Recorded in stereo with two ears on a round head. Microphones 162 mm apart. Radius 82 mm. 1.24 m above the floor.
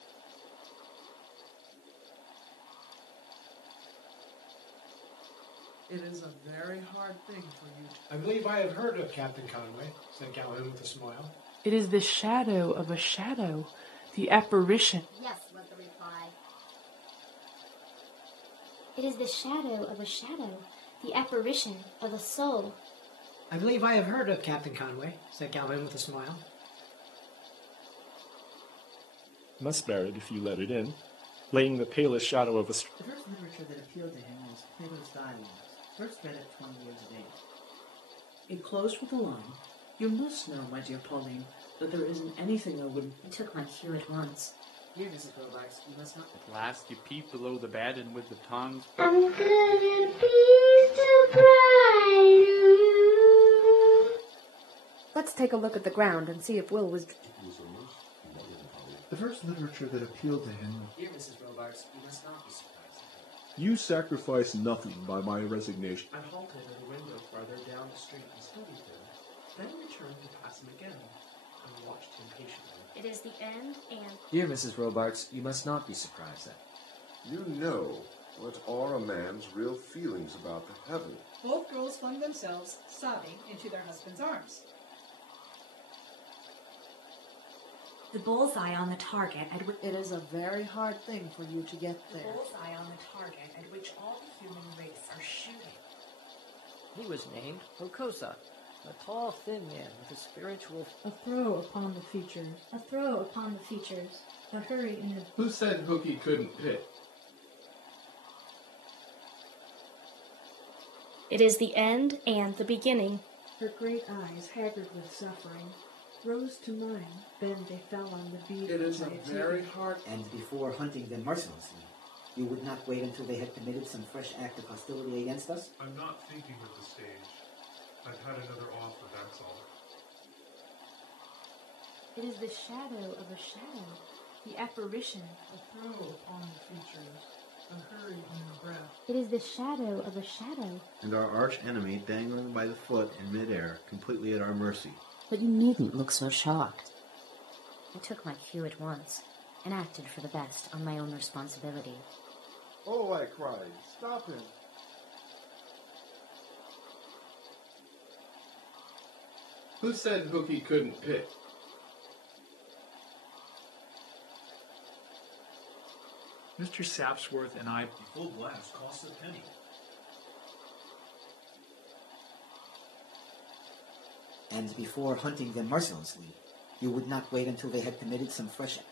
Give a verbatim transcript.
It is a very hard thing for you to... I believe I have heard of Captain Conway, said Calhoun with a smile. It is the shadow of a shadow, the apparition. Yes, was the reply. It is the shadow of a shadow, the apparition of a soul. I believe I have heard of Captain Conway, said Calhoun with a smile. Must bear it if you let it in, laying the palest shadow of a... St- the first literature that appealed to him was Plato's Dialogues, first read at twenty years of age. It closed with the line, "You must know, my dear Pauline, that there isn't anything I wouldn't..." I took my cue at once. Dear Missus Robarts, you must not... At last you peep below the bed, and with the tongues... I'm gonna be surprised. Let's take a look at the ground and see if Will was... The first literature that appealed to him... Dear Missus Robarts, you must not be surprised. You sacrifice nothing by my resignation. I halted at a window farther down the street and studied him, then returned to pass him again, and watched him patiently. It is the end, and... Dear Missus Robarts, you must not be surprised at. You know what are a man's real feelings about the heaven. Both girls flung themselves, sobbing, into their husband's arms. The bullseye on the target at which... It is a very hard thing for you to get there. The bullseye on the target at which all the human race are shooting. He was named Hokosa, a tall, thin man with a spiritual... A throw upon the features. A throw upon the features. A hurry in his... Who said Hooky couldn't hit? It is the end and the beginning. Her great eyes, haggard with suffering, rose to mine, then they fell on the bead. It is a very hard... And before hunting them mercilessly, you would not wait until they had committed some fresh act of hostility against us? I'm not thinking of the stage. I've had another offer, that's all. It is the shadow of a shadow, the apparition, a throw upon the features, a hurry in the breath. It is the shadow of a shadow. And our arch enemy dangling by the foot in midair, completely at our mercy. But you needn't look so shocked. I took my cue at once, and acted for the best on my own responsibility. Oh, I cried, stop him. Who said Hooky couldn't pick? Mister Sapsworth and I... A full glass costs a penny. And before hunting them mercilessly, you would not wait until they had committed some fresh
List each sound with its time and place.
5.9 s a woman speaking: 70° right (ahead or behind), 1.4 m
8.1 s a man speaking: 50° left (ahead or behind), 2.5 m
11.7 s a woman speaking: 10° right (ahead or behind), 0.5 m
15.1 s a woman speaking: 70° right (ahead or behind), 1.9 m
19.0 s a woman speaking: 30° left (ahead or behind), 1.1 m
23.5 s a man speaking: 60° left (ahead or behind), 1.3 m
29.6 s a man speaking: centre (ahead or behind), 0.6 m
33.0 s a man speaking: 50° left (ahead or behind), 1.4 m
38.5 s a woman speaking: 70° left (ahead or behind), 2.5 m
43.2 s a woman speaking: 85° left, 2 m
45.0 s a man speaking: 70° right (ahead or behind), 1.3 m
46.3 s a man speaking: 5° right (ahead or behind), 0.8 m
49.0 s singing: 5° left (ahead or behind), 1.0 m
55.1 s a woman speaking: 15° right (ahead or behind), 0.6 m
57.2 s a man speaking: 50° left (ahead or behind), 2.5 m
59.1 s a man speaking: 50° left (ahead or behind), 1.0 m
61.0 s a man speaking: 45° left (ahead or behind), 2.5 m
63.6 s a man speaking: 15° left (ahead or behind), 0.5 m
66.1 s a woman speaking: 60° left (ahead or behind), 2.5 m
73.0 s a woman speaking: 55° left (ahead or behind), 1.0 m
74.3 s a man speaking: 20° left (ahead or behind), 0.7 m
77.2 s a man speaking: 15° left (ahead or behind), 1.5 m
81.4 s a woman speaking: 40° right (ahead or behind), 1.6 m
88.1 s a woman speaking: 75° right (ahead or behind), 1.3 m
89.8 s a woman speaking: 25° left (ahead or behind), 1.0 m
92.1 s a woman speaking: 65° left (ahead or behind), 3 m
97.0 s a man speaking: 10° left (ahead or behind), 0.7 m
101.0 s a woman speaking: 35° left (ahead or behind), 0.8 m
102.7 s a woman speaking: 40° right (ahead or behind), 1.7 m
105.4 s a man speaking: 85° left, 1.2 m
111.3 s a woman speaking: 40° right (ahead or behind), 0.6 m
113.6 s a woman speaking: 50° left (ahead or behind), 1.0 m
118.7 s a woman speaking: 65° left (ahead or behind), 2.5 m
120.0 s a man speaking: 10° right (ahead or behind), 1.4 m
125.8 s a man speaking: 85° left, 2.5 m
132.2 s a woman speaking: 10° right (ahead or behind), 1.4 m
135.5 s a woman speaking: 75° left (ahead or behind), 2.5 m
139.1 s a woman speaking: 5° left (ahead or behind), 0.5 m
141.0 s a man speaking: 70° right (ahead or behind), 0.8 m
145.3 s a woman speaking: 25° right (ahead or behind), 0.5 m
147.9 s a woman speaking: 10° left (ahead or behind), 0.8 m
152.9 s a man speaking: 15° right (ahead or behind), 1.1 m
159.8 s a man speaking: 80° right, 1.8 m
166.6 s a man speaking: 85° left, 0.8 m
168.0 s a man speaking: 70° left (ahead or behind), 1.8 m
174.5 s a man speaking: 25° left (ahead or behind), 1.1 m